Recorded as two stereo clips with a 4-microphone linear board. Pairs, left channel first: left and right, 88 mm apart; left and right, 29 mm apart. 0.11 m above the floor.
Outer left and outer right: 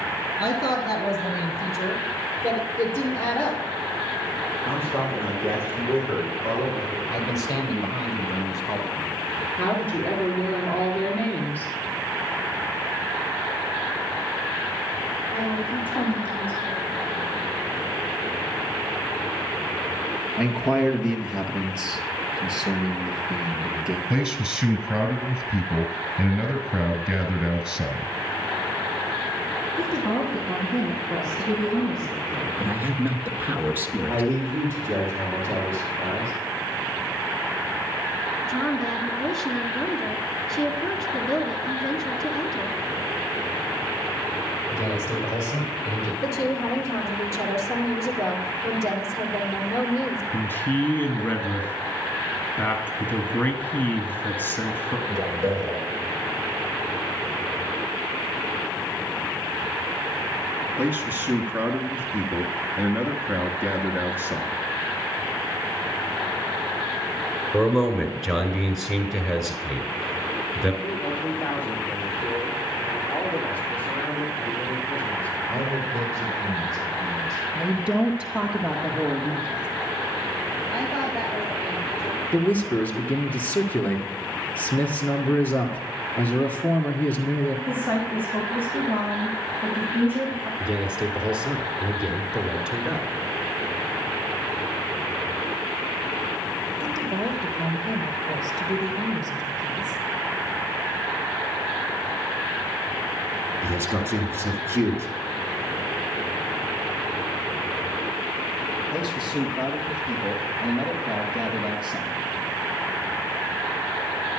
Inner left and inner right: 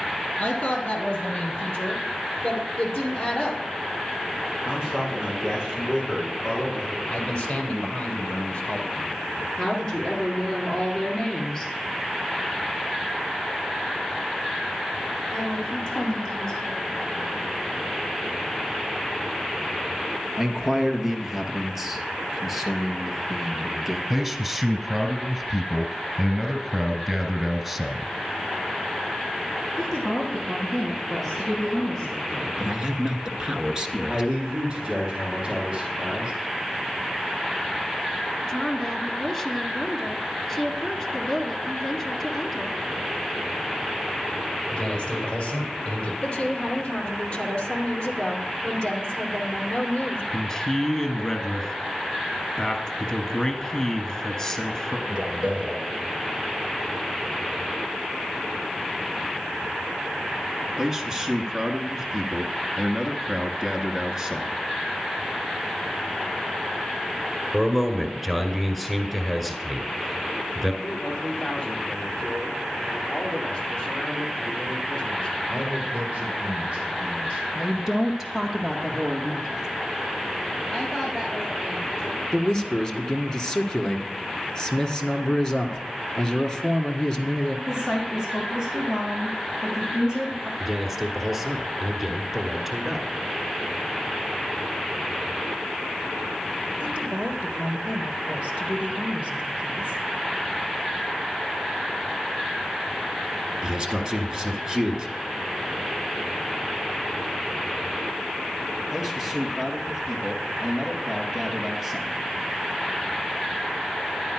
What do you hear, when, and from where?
0.4 s a woman speaking: 50° left (ahead or behind), 3.5 m; by 3.6 s 20° left (ahead or behind), 4 m
4.7 s a man speaking: 25° right (ahead or behind), 7.5 m
7.1 s a man speaking: 40° left (ahead or behind), 2.5 m
9.6 s a woman speaking: 20° left (ahead or behind), 2.5 m
15.3 s a woman speaking: 20° left (ahead or behind), 6 m
20.4 s a man speaking: 15° right (ahead or behind), 1.9 m
24.1 s a man speaking: 10° right (ahead or behind), 1.5 m
29.8 s a woman speaking: 5° left (ahead or behind), 4.5 m
32.6 s a man speaking: 25° right (ahead or behind), 1.3 m
34.1 s a man speaking: 30° right (ahead or behind), 3.5 m
38.4 s a woman speaking: 5° left (ahead or behind), 1.4 m
44.7 s a man speaking: 35° left (ahead or behind), 5 m
46.2 s a woman speaking: 30° left (ahead or behind), 2.5 m
50.3 s a man speaking: 20° left (ahead or behind), 1.6 m
55.1 s a man speaking: 40° right (ahead or behind), 2.5 m
60.8 s a man speaking: 25° right (ahead or behind), 1.2 m
67.5 s a man speaking: 5° right (ahead or behind), 1.4 m
70.8 s a man speaking: 20° left (ahead or behind), 4.5 m
75.5 s a man speaking: 40° right (ahead or behind), 4.5 m
77.5 s a woman speaking: 15° right (ahead or behind), 2 m
80.7 s a woman speaking: 15° left (ahead or behind), 8.5 m
82.3 s a man speaking: 20° left (ahead or behind), 1.5 m
87.7 s a woman speaking: 20° right (ahead or behind), 6 m
90.6 s a man speaking: 10° right (ahead or behind), 1.4 m
96.8 s a woman speaking: 45° right (ahead or behind), 2.5 m
103.6 s a man speaking: 30° right (ahead or behind), 1.4 m
108.9 s a man speaking: 15° right (ahead or behind), 3 m